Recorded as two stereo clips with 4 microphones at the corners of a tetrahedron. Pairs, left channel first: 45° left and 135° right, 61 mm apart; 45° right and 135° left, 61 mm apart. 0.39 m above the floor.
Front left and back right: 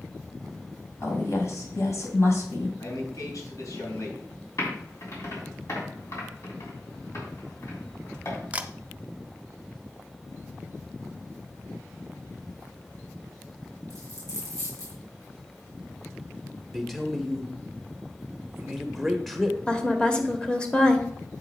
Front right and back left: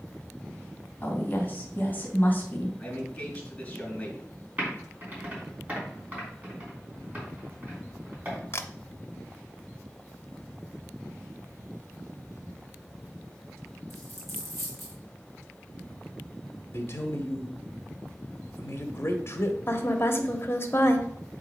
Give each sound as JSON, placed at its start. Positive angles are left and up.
{"t": 1.0, "sound": "a woman speaking", "azimuth_deg": 15, "distance_m": 2.5}
{"t": 2.8, "sound": "a man speaking", "azimuth_deg": 30, "distance_m": 3.0}
{"t": 4.6, "sound": "typing on a keyboard", "azimuth_deg": 75, "distance_m": 3.5}
{"t": 8.5, "sound": "a camera shutter", "azimuth_deg": -75, "distance_m": 0.5}
{"t": 13.9, "sound": "a dropped coin", "azimuth_deg": 45, "distance_m": 3.5}
{"t": 16.7, "sound": "a man speaking", "azimuth_deg": -45, "distance_m": 1.2}
{"t": 19.7, "sound": "a woman speaking", "azimuth_deg": -25, "distance_m": 1.1}